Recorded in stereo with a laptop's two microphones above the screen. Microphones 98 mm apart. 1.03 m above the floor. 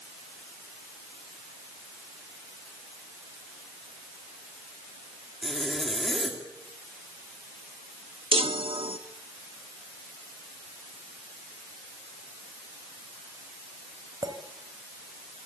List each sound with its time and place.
5.4 s a zipper: 5° left (ahead or behind), 3 m
8.3 s a chime: 85° right, 1.3 m
14.2 s a clink: 45° right (ahead or behind), 3.5 m